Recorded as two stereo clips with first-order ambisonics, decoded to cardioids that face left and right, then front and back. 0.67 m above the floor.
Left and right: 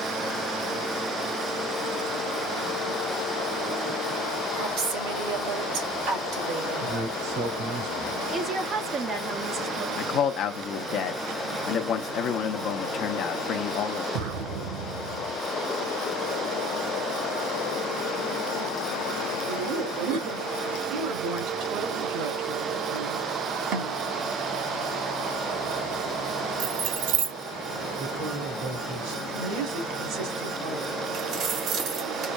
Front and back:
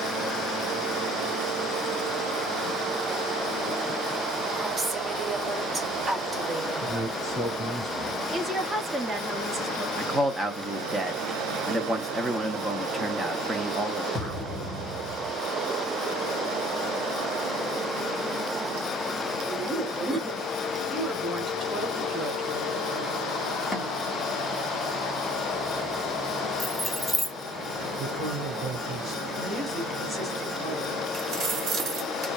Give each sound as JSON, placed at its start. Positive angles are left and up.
{"t": 4.5, "sound": "a woman speaking", "azimuth_deg": -115, "distance_m": 3.5}
{"t": 6.8, "sound": "a man speaking", "azimuth_deg": -100, "distance_m": 2.5}
{"t": 8.3, "sound": "a woman speaking", "azimuth_deg": -120, "distance_m": 0.7}
{"t": 10.0, "sound": "a man speaking", "azimuth_deg": 105, "distance_m": 0.8}
{"t": 14.2, "sound": "an explosion", "azimuth_deg": -95, "distance_m": 2.5}
{"t": 19.5, "sound": "laughter", "azimuth_deg": -95, "distance_m": 1.6}
{"t": 20.9, "sound": "a woman speaking", "azimuth_deg": -100, "distance_m": 4.0}
{"t": 23.7, "sound": "a snare drum", "azimuth_deg": -90, "distance_m": 2.0}
{"t": 26.6, "sound": "keys jangling", "azimuth_deg": -90, "distance_m": 1.0}
{"t": 28.0, "sound": "a man speaking", "azimuth_deg": -125, "distance_m": 2.5}
{"t": 29.3, "sound": "a woman speaking", "azimuth_deg": -95, "distance_m": 1.7}
{"t": 31.1, "sound": "keys jangling", "azimuth_deg": -130, "distance_m": 1.4}